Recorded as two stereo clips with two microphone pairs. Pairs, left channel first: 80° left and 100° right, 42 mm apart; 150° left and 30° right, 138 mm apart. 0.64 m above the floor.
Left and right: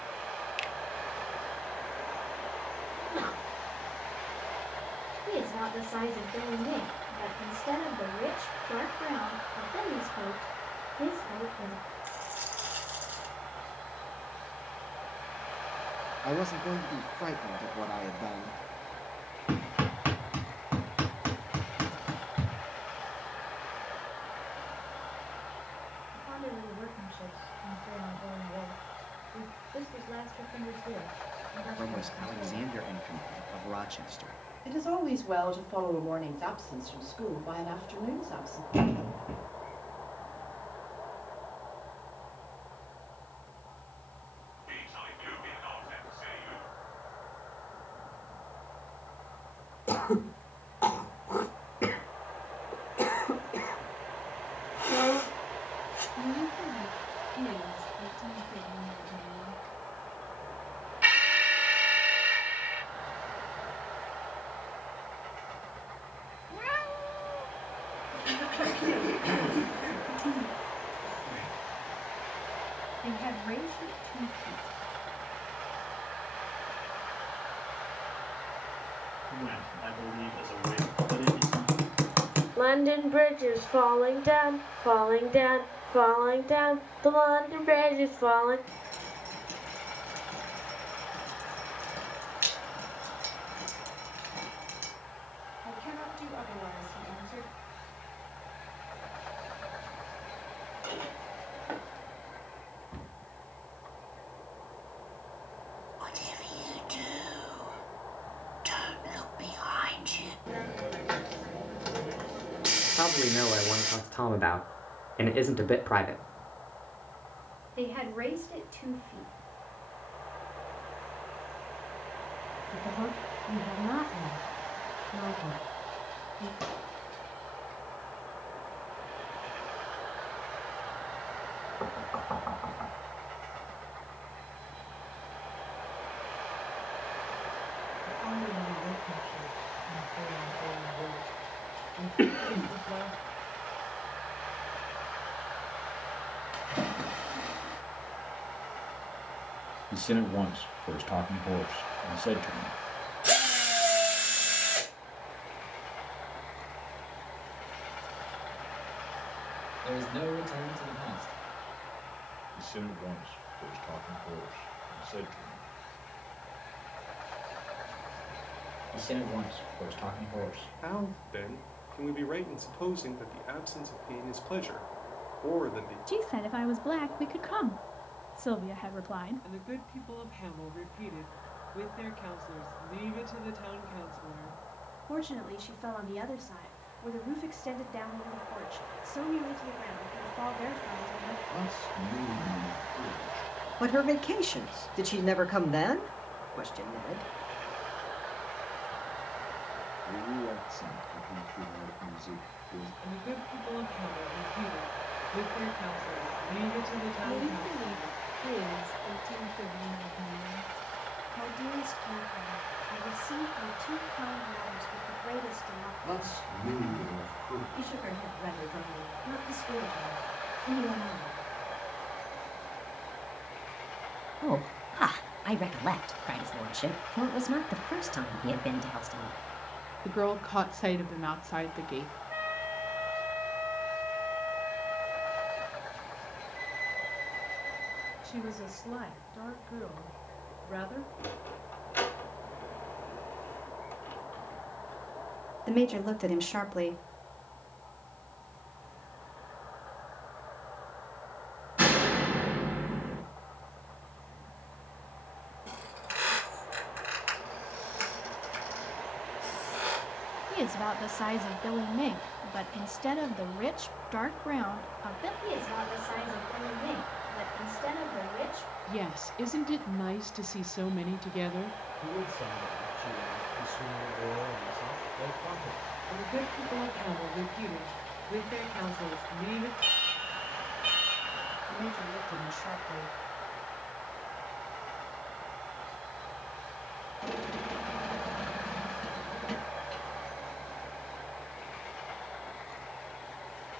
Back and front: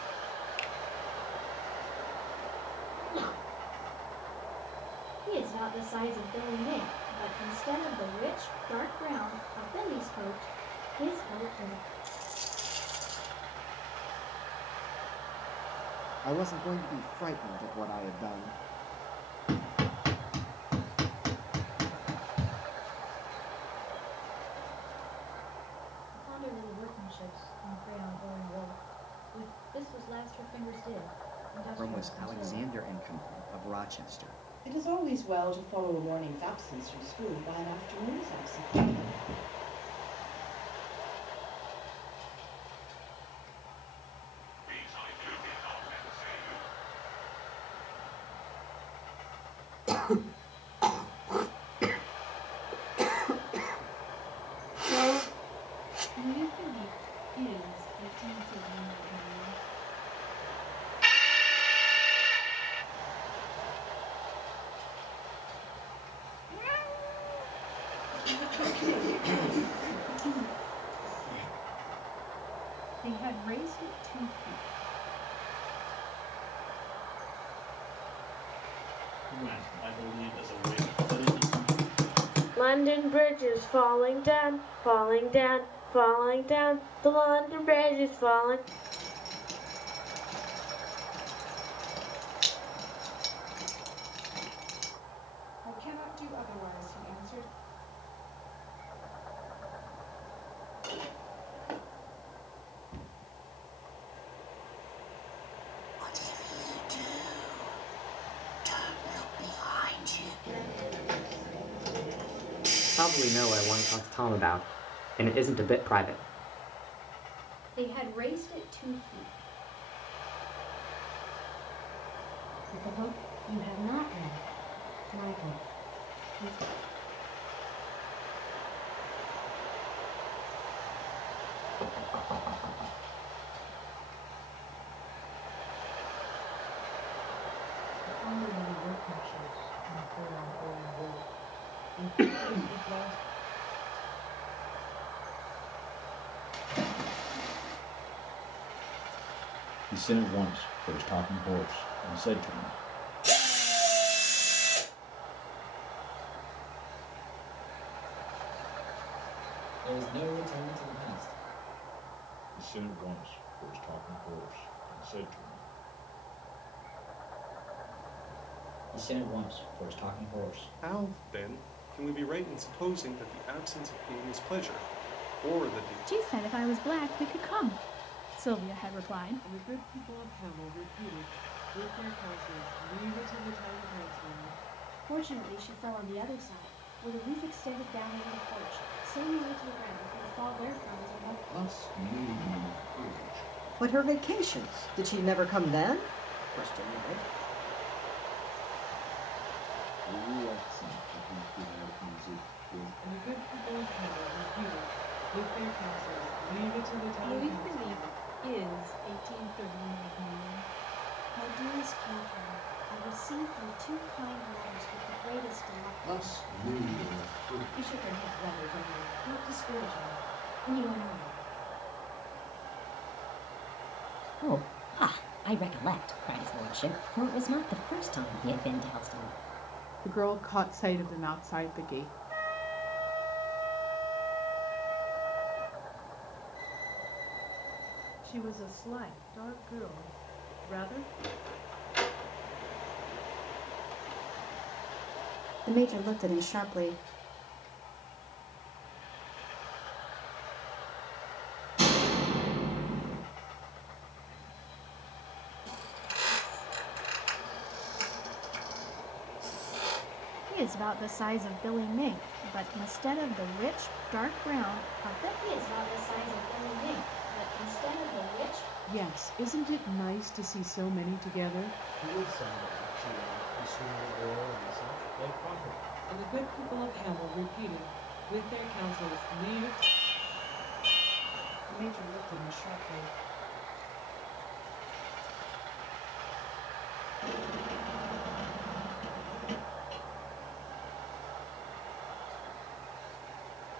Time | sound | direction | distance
0.6 | a finger snap | 175° right | 0.5 m
2.9 | a sneeze | 70° right | 1.8 m
5.3 | a woman speaking | 75° right | 1.8 m
12.0 | a dropped coin | 65° right | 1.3 m
16.2 | a man speaking | 135° left | 0.5 m
19.5 | hammering | 90° right | 3 m
26.1 | a woman speaking | 70° right | 1.8 m
31.8 | a man speaking | 45° right | 0.6 m
34.6 | a woman speaking | 35° right | 3 m
38.7 | a thud | 85° right | 2.5 m
44.7 | whispering | 85° right | 1.8 m
49.9 | throat clearing | 55° left | 0.7 m
56.2 | a woman speaking | 25° right | 1.5 m
61.0 | an alarm | 125° right | 0.7 m
66.5 | a cat meowing | 145° left | 0.6 m
68.1 | throat clearing | 65° right | 4.5 m
73.0 | a woman speaking | 30° left | 1.2 m
79.3 | a man speaking | 90° right | 3.5 m
80.6 | typing on a keyboard | 130° right | 1.5 m
82.6 | singing | 130° right | 0.8 m
88.7 | dripping | 115° right | 3 m
95.6 | a woman speaking | 65° right | 5 m
100.8 | dishes clattering | 95° right | 2.5 m
102.9 | a cupboard door | 45° right | 1.8 m
106.0 | whispering | 155° right | 1.0 m
110.5 | a hiss | 40° right | 1.3 m
113.0 | a man speaking | 85° left | 0.9 m
117.8 | a woman speaking | 80° right | 2.5 m
122.7 | a woman speaking | 45° right | 3 m
126.6 | a gunshot | 25° right | 1.1 m
131.8 | knocking | straight ahead | 2 m
138.1 | a woman speaking | 70° right | 2.5 m
142.2 | a cough | 75° left | 1.0 m
146.5 | a splash | 125° right | 1.5 m
149.9 | a man speaking | 130° left | 0.8 m
153.2 | a drill | 50° right | 2.5 m
159.8 | a man speaking | 30° right | 3.5 m
162.6 | a man speaking | 30° right | 1.9 m
168.9 | a man speaking | 40° right | 2.5 m
170.8 | a man speaking | 50° left | 1.1 m
176.1 | a woman speaking | 60° left | 0.5 m
179.4 | a woman speaking | 5° left | 1.2 m
185.1 | a woman speaking | 25° right | 1.6 m
191.5 | a man speaking | 10° left | 1.7 m
193.8 | a man speaking | straight ahead | 1.0 m
200.1 | a man speaking | 10° left | 1.0 m
203.0 | a woman speaking | 35° right | 2.5 m
207.2 | a woman speaking | 100° right | 1.7 m
211.4 | a woman speaking | 40° right | 1.8 m
216.0 | a man speaking | 80° right | 4 m
217.8 | a woman speaking | 80° right | 4 m
224.4 | a woman speaking | 160° left | 0.8 m
230.1 | a woman speaking | 130° left | 0.6 m
232.3 | a flute | 95° right | 2 m
236.6 | a violin | 5° right | 1.6 m
238.2 | a woman speaking | 165° right | 1.1 m
241.2 | a sliding door | 70° left | 0.8 m
245.7 | a woman speaking | 5° left | 1.0 m
251.8 | a door slam | 65° right | 4.5 m
255.7 | a squeak | 75° right | 4 m
260.5 | a woman speaking | 20° left | 0.6 m
265.4 | a woman speaking | 70° right | 3 m
268.9 | a woman speaking | 115° left | 0.5 m
272.0 | a man speaking | 105° right | 2.5 m
276.1 | a woman speaking | 70° right | 1.4 m
279.8 | an alarm | 50° right | 1.8 m
281.7 | a woman speaking | 15° right | 2.5 m
287.2 | a rattle | 15° right | 3 m